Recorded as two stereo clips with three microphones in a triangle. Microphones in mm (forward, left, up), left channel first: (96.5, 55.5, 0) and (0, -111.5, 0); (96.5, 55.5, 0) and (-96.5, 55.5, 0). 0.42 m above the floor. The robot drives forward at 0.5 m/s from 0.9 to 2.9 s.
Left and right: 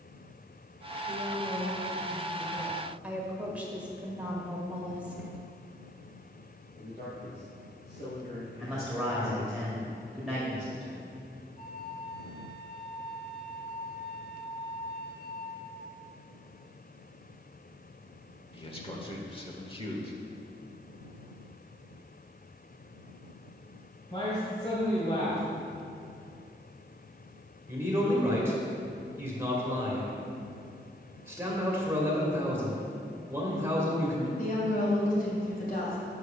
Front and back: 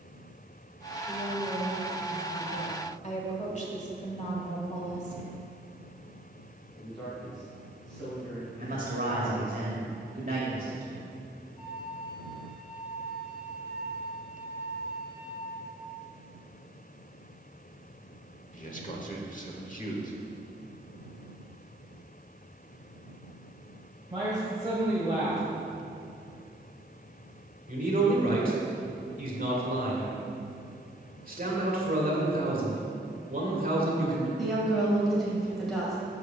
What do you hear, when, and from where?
1.1 s a woman speaking: 65° left, 1.5 m; by 2.9 s 125° left, 1.6 m
3.0 s a woman speaking: 40° right, 1.4 m
6.8 s a man speaking: 65° left, 3 m
8.6 s a man speaking: 155° left, 1.9 m
11.6 s a flute: 35° left, 1.7 m
18.5 s a man speaking: 10° left, 1.2 m
24.1 s a man speaking: 115° left, 1.8 m
27.7 s a man speaking: 170° left, 1.8 m
34.4 s a woman speaking: 90° left, 2.5 m